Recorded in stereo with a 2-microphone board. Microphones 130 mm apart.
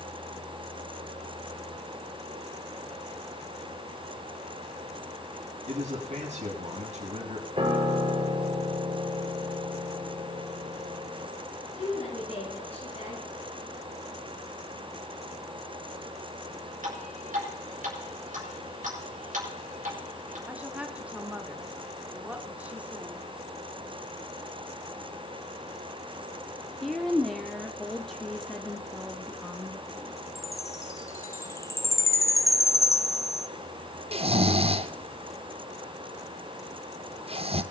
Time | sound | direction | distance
5.7 | a man speaking | 60° right (ahead or behind) | 5 m
7.6 | a piano | 45° right (ahead or behind) | 2 m
11.8 | a woman speaking | 65° left (ahead or behind) | 9 m
16.8 | dripping | 80° right | 5 m
20.5 | a woman speaking | 10° right (ahead or behind) | 1.6 m
26.8 | a woman speaking | centre (ahead or behind) | 1.0 m
30.4 | a chime | 25° left (ahead or behind) | 0.7 m
34.1 | snoring | 50° right (ahead or behind) | 0.5 m